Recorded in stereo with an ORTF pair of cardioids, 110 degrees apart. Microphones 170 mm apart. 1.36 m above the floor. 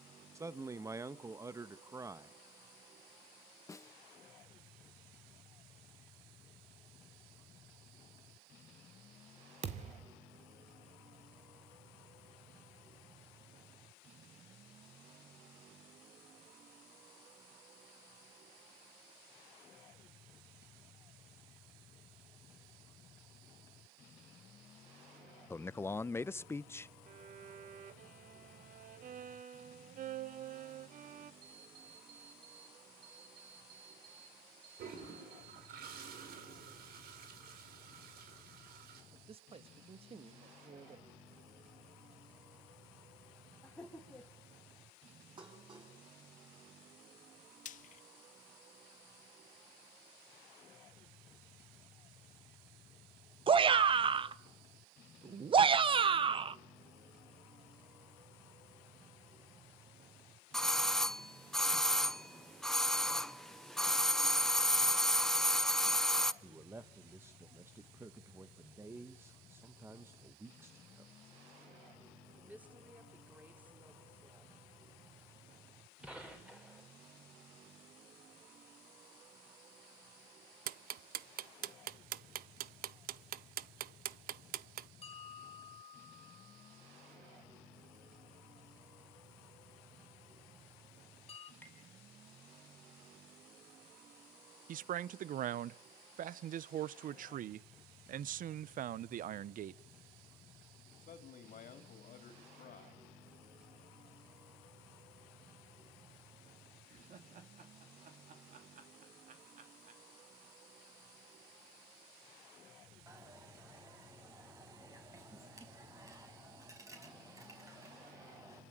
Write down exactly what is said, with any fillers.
Suddenly my uncle uttered a cry. So Nicolon made a speech. This place will continue all day. Left in this domestic purgatory for days, sometimes for weeks to come. The mystery of the Great Smoke Flood. He sprang to the ground, fastened his horse to a tree, and soon found the iron gate. Suddenly my uncle uttered a cry.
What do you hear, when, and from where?
0.3 s a man speaking: 20° right, 1.2 m
3.7 s a snare drum: 20° left, 0.9 m
9.6 s a thud: 45° right, 2 m
25.5 s a man speaking: 15° left, 0.6 m
27.1 s a violin: 50° right, 1.1 m
31.4 s an alarm clock: 65° right, 6.5 m
34.8 s a toilet flushing: 65° right, 5 m
39.1 s a man speaking: 35° right, 1.6 m
43.6 s laughter: 10° left, 2 m
45.4 s dishes clattering: 30° right, 8 m
47.6 s frying: 50° left, 0.6 m
53.5 s a shout: 30° right, 0.8 m
60.5 s a doorbell: straight ahead, 0.6 m
66.4 s a man speaking: 15° right, 1.0 m
72.4 s a woman speaking: 10° right, 5 m
76.0 s a gunshot: 5° right, 4.5 m
80.7 s ticking: 60° right, 0.7 m
85.0 s a bell: 35° left, 4 m
91.6 s tapping: 10° left, 4.5 m
94.7 s a man speaking: 55° right, 0.8 m
101.0 s a man speaking: 55° left, 3.5 m
106.8 s laughter: 50° right, 3 m
113.1 s a dropped coin: 20° right, 4.5 m